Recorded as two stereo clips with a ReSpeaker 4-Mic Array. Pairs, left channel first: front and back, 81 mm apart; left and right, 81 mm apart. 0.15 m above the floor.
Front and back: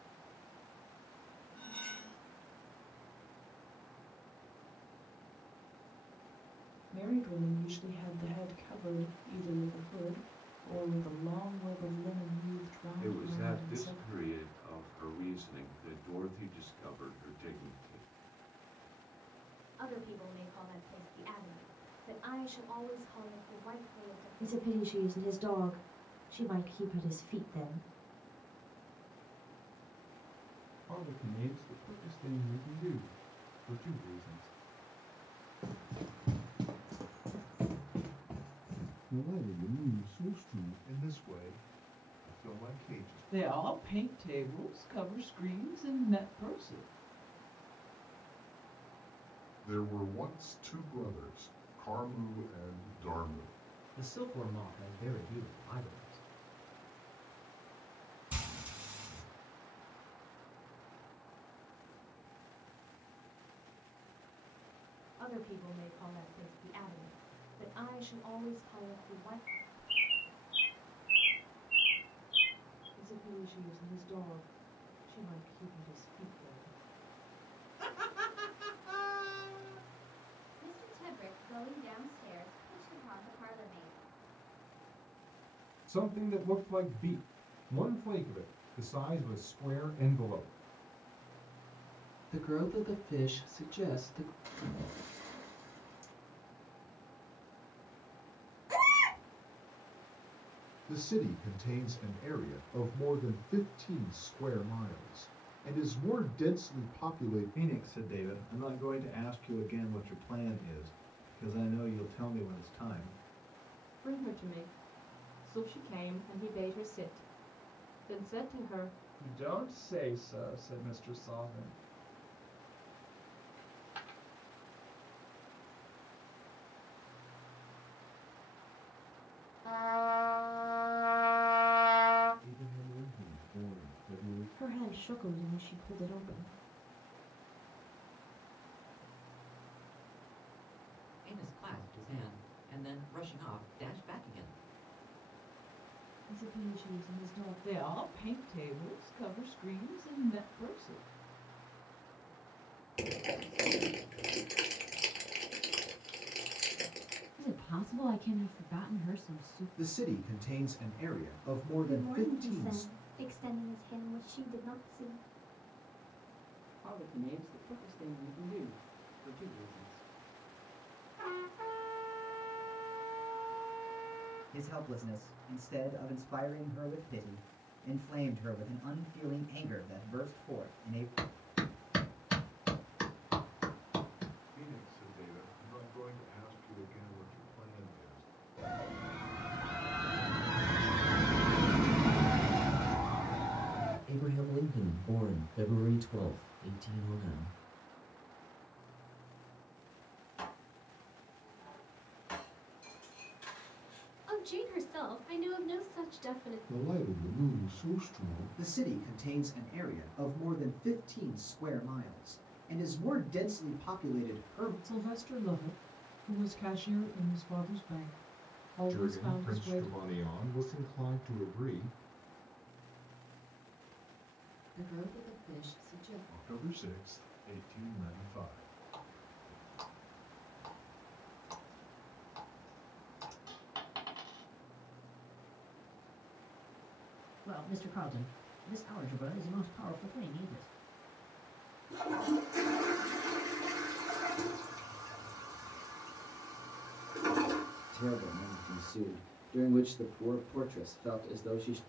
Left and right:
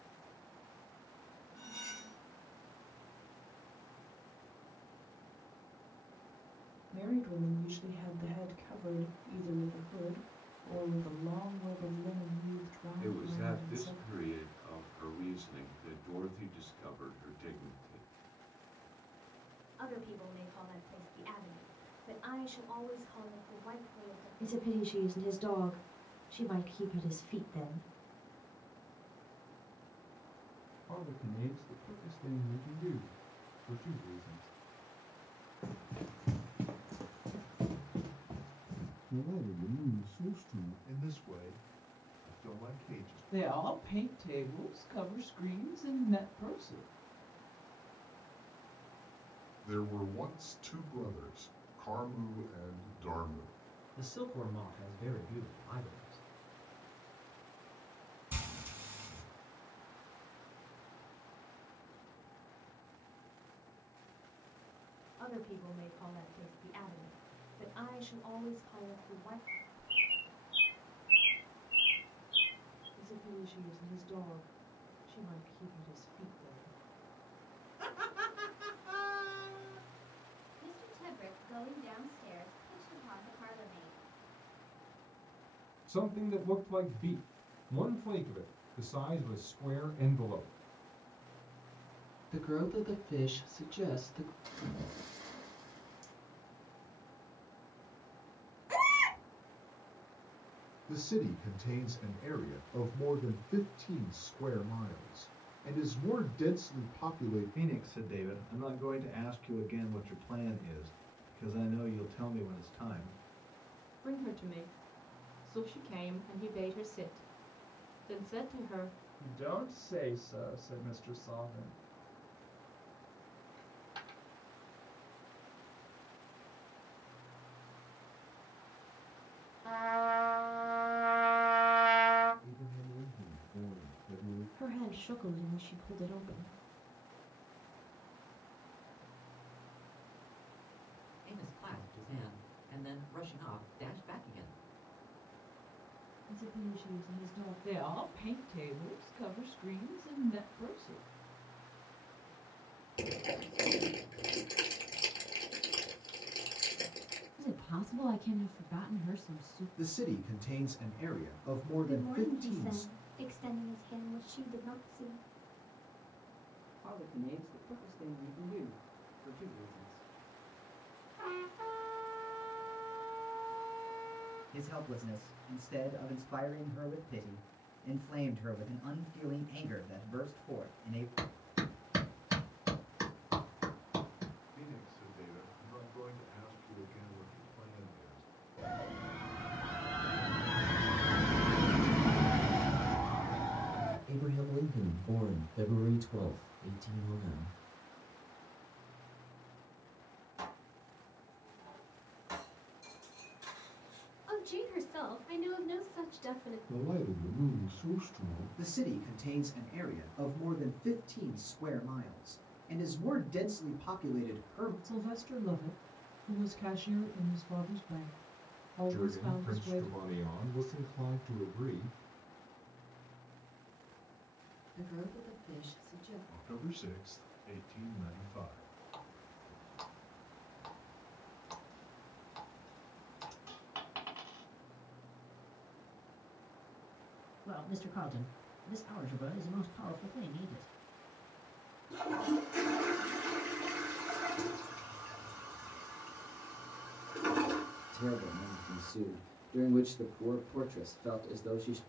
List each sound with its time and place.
1.6 s cutlery clinking: 65° left, 1.0 m
6.9 s a woman speaking: 90° right, 1.2 m
13.0 s a man speaking: 140° right, 1.6 m
19.8 s a woman speaking: 140° right, 1.5 m
24.4 s a woman speaking: 150° left, 1.1 m
30.9 s a man speaking: 95° left, 1.8 m
35.6 s running footsteps: 150° left, 0.6 m; by 38.9 s 95° right, 1.3 m
39.1 s a man speaking: 120° right, 1.9 m
40.9 s a man speaking: 20° right, 1.7 m
43.3 s a woman speaking: 110° left, 1.4 m
49.6 s a man speaking: 10° left, 1.1 m
54.0 s a man speaking: 35° left, 1.7 m
58.3 s frying: 125° right, 0.8 m
65.2 s a woman speaking: 150° left, 1.2 m
69.5 s a bird: 95° left, 1.3 m
73.0 s a woman speaking: straight ahead, 1.2 m
77.8 s laughter: 60° right, 1.6 m
80.6 s a woman speaking: 140° right, 1.2 m
85.9 s a man speaking: 145° right, 2 m
92.3 s a woman speaking: 25° left, 1.8 m
94.4 s a splash: 120° right, 1.3 m
98.7 s a baby crying: 145° right, 1.8 m
100.9 s a man speaking: 60° left, 1.3 m
107.5 s a man speaking: 30° right, 1.1 m
114.0 s a woman speaking: 5° left, 1.2 m
119.2 s a woman speaking: 100° left, 1.9 m
123.6 s a dropped coin: 110° right, 1.1 m
129.7 s a trumpet: 5° right, 0.6 m
132.4 s a man speaking: 100° left, 1.5 m
134.6 s a woman speaking: 10° right, 1.7 m
141.2 s a man speaking: 105° left, 1.4 m
146.3 s a woman speaking: 145° right, 2 m
147.6 s a woman speaking: 40° right, 1.1 m
153.0 s crushing: 95° left, 1.0 m
157.4 s a woman speaking: 55° left, 1.6 m
159.8 s a man speaking: 50° left, 1.4 m
161.8 s a woman speaking: 135° right, 1.9 m
166.8 s a man speaking: 110° right, 1.1 m
171.2 s a trumpet: 145° right, 2 m
174.5 s a man speaking: 145° right, 2 m
181.2 s a clap: 70° right, 1.5 m
184.6 s a man speaking: 10° left, 1.5 m
188.6 s a scream: 95° left, 1.5 m
194.1 s a man speaking: 100° right, 1.6 m
200.4 s dishes clattering: 70° right, 1.3 m
204.3 s a woman speaking: 100° left, 1.4 m
206.7 s a man speaking: 65° right, 1.1 m
208.6 s a man speaking: 130° right, 1.0 m
214.8 s a woman speaking: 85° right, 2.0 m
218.9 s a man speaking: 90° right, 1.8 m
224.8 s a woman speaking: 150° right, 1.8 m
226.3 s a man speaking: 170° left, 1.2 m
228.9 s a running tap: straight behind, 1.0 m
233.5 s a dropped coin: 145° right, 1.5 m
237.4 s a man speaking: 50° left, 1.9 m
241.9 s a toilet flushing: 155° right, 1.3 m
247.9 s a man speaking: 125° right, 1.2 m